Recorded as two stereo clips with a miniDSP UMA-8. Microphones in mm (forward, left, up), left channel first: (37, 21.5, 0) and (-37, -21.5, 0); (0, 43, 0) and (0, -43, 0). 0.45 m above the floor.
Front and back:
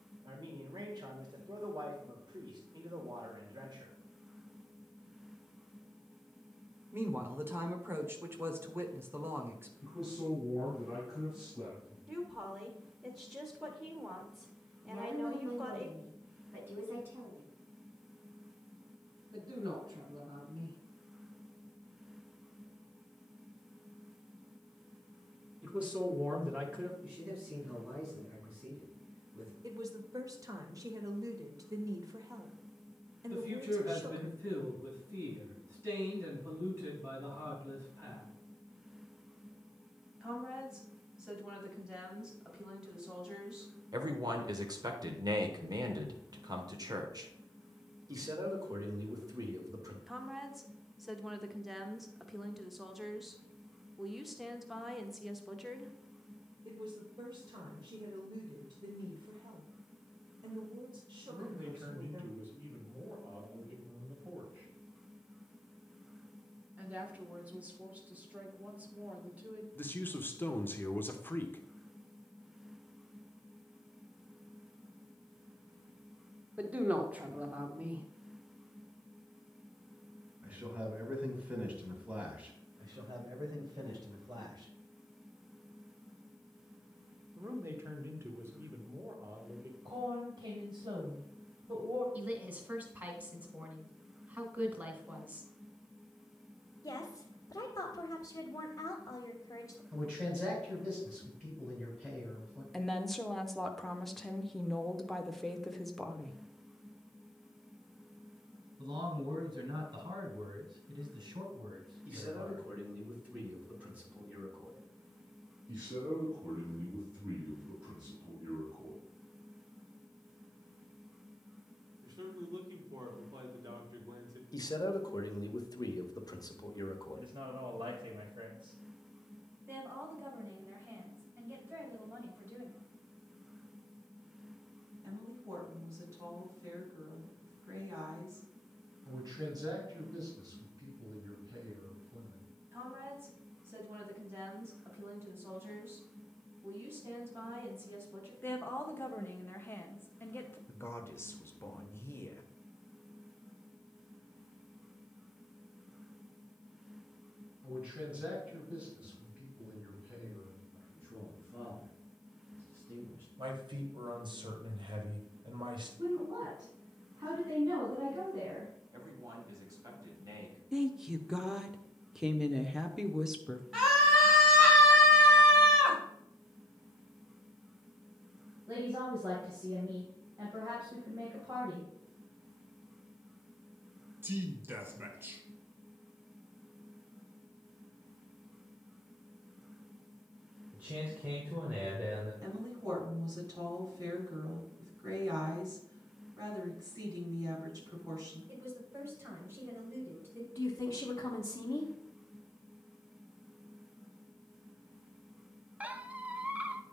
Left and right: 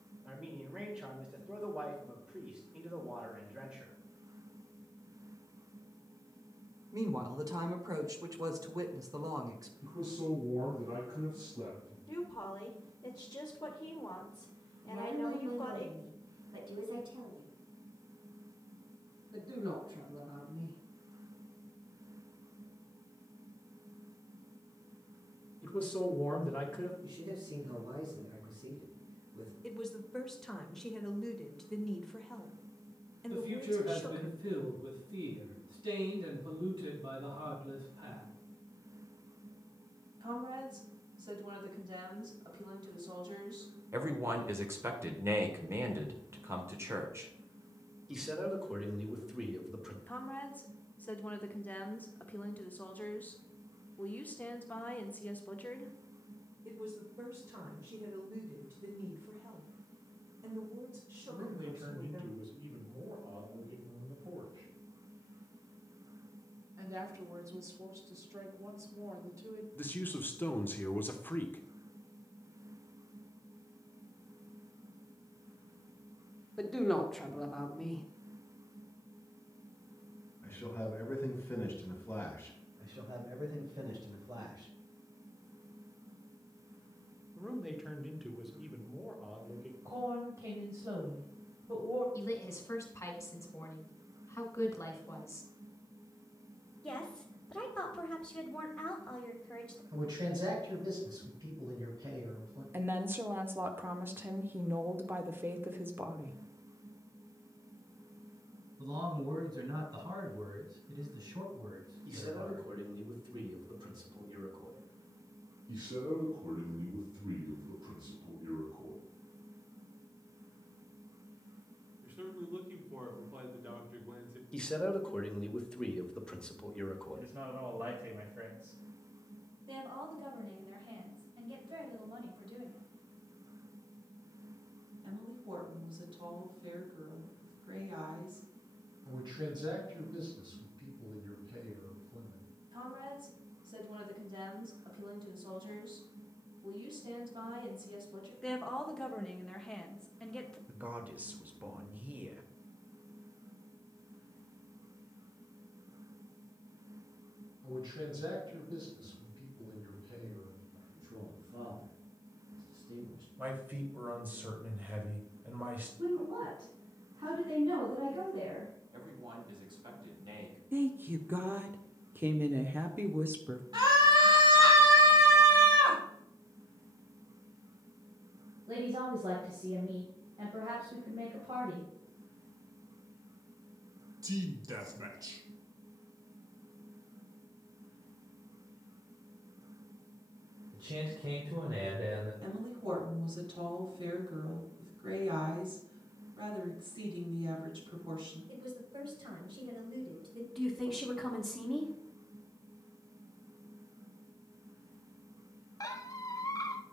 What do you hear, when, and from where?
0.2 s a man speaking: 165° right, 1.5 m
6.9 s a woman speaking: 100° right, 1.1 m
9.8 s a man speaking: 65° right, 2.5 m
12.1 s a woman speaking: 140° left, 1.3 m
14.9 s a woman speaking: 85° right, 4 m
19.3 s a man speaking: 115° right, 3.5 m
25.6 s a man speaking: 150° left, 1.1 m
27.0 s a man speaking: 75° right, 4.5 m
29.6 s a woman speaking: 175° left, 1.3 m
33.3 s a man speaking: 95° right, 4 m
40.2 s a woman speaking: 70° right, 2.5 m
43.9 s a man speaking: 135° right, 1.3 m
48.1 s a man speaking: 170° right, 1.7 m
50.1 s a woman speaking: 125° left, 0.9 m
56.6 s a woman speaking: 120° right, 1.8 m
61.3 s a man speaking: 85° right, 3 m
66.8 s a woman speaking: 90° right, 1.6 m
69.8 s a man speaking: 60° left, 0.8 m
76.6 s a man speaking: 170° left, 1.0 m
80.4 s a man speaking: 140° left, 1.9 m
82.8 s a man speaking: 120° right, 3 m
87.4 s a man speaking: 175° right, 1.2 m
89.8 s a woman speaking: 135° right, 2.5 m
92.1 s a woman speaking: 140° left, 1.8 m
96.8 s a woman speaking: 20° left, 1.6 m
99.9 s a man speaking: 70° right, 3.5 m
102.7 s a woman speaking: 55° right, 0.9 m
108.8 s a man speaking: 125° right, 3 m
112.0 s a man speaking: 75° right, 3.5 m
115.7 s a man speaking: 85° right, 4.5 m
122.0 s a man speaking: 150° right, 1.9 m
124.5 s a man speaking: 15° left, 1.1 m
127.2 s a man speaking: 140° right, 1.6 m
129.7 s a woman speaking: 90° right, 2.5 m
135.0 s a woman speaking: 95° right, 3 m
139.1 s a man speaking: 110° right, 2.5 m
142.7 s a woman speaking: 90° right, 3 m
148.4 s a woman speaking: 20° left, 1.2 m
150.7 s a man speaking: 25° right, 1.1 m
157.6 s a man speaking: 75° right, 3.5 m
160.7 s a man speaking: 90° right, 4 m
163.4 s a man speaking: 155° right, 1.8 m
166.0 s a woman speaking: 110° right, 3.5 m
168.9 s a man speaking: 105° right, 2.5 m
170.7 s a woman speaking: 70° right, 0.8 m
173.7 s a scream: 65° right, 3.5 m
178.7 s a woman speaking: 95° right, 2.5 m
184.2 s a man speaking: 95° right, 1.6 m
190.7 s a man speaking: 80° right, 1.7 m
192.4 s a woman speaking: 105° right, 4 m
198.5 s a woman speaking: 90° right, 2.5 m
200.6 s a woman speaking: straight ahead, 1.3 m
205.8 s a squeak: 135° left, 0.6 m